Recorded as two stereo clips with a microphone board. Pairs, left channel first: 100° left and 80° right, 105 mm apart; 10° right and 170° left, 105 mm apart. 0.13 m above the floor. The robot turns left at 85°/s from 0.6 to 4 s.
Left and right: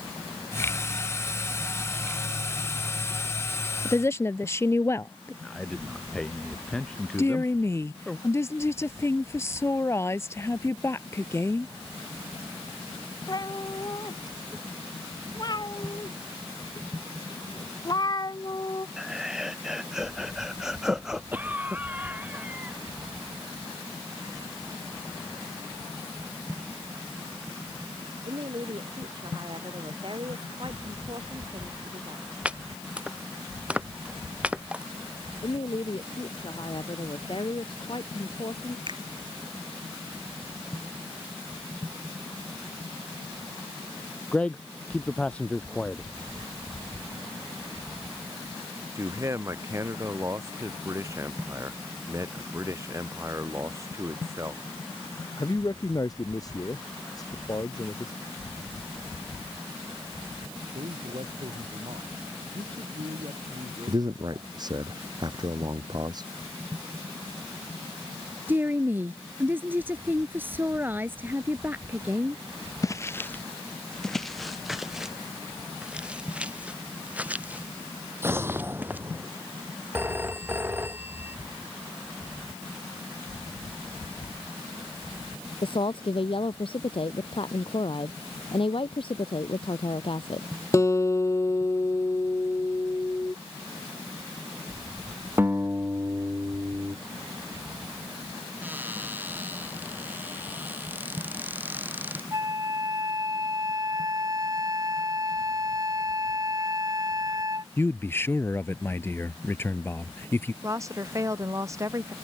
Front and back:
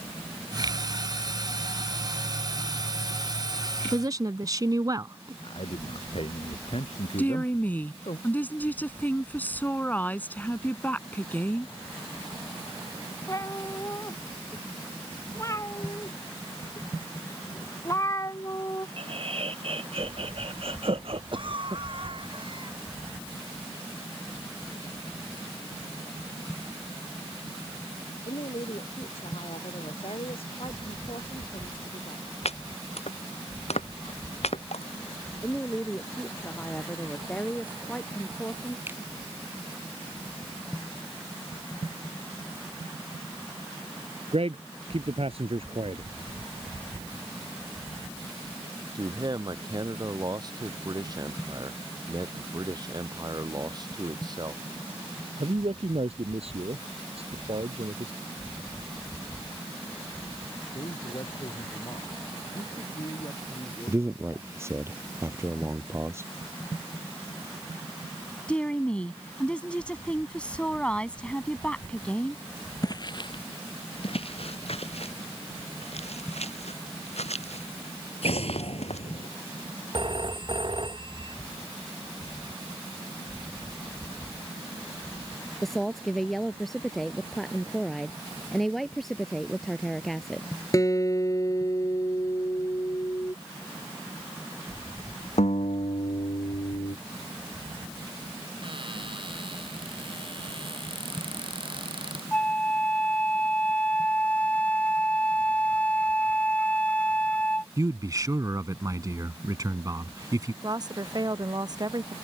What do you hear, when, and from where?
3.9 s a woman speaking: 160° left; by 5.3 s 145° left
5.4 s a man speaking: 20° left
7.2 s a woman speaking: 55° left
13.3 s a cat meowing: 50° left
19.0 s laughter: 165° right
21.3 s a cough: 155° right
28.3 s a woman speaking: 40° right
32.5 s chopping: straight ahead
35.4 s a woman speaking: 65° left
38.9 s a finger snap: 120° right
44.3 s a man speaking: straight behind
49.0 s a man speaking: 140° right
55.4 s a man speaking: 155° left
60.7 s a man speaking: 55° right
63.9 s a man speaking: 125° right
68.5 s a woman speaking: 70° right
72.8 s footsteps: 40° left; by 79.0 s 5° right
78.2 s an explosion: 15° right
79.9 s a phone ringing: 150° right
85.6 s a woman speaking: 80° left
90.7 s a guitar: 45° left
95.4 s a guitar: 10° right
98.6 s a cupboard door: 150° right
102.3 s a flute: 80° right
107.8 s a man speaking: 150° left
110.6 s a woman speaking: 140° right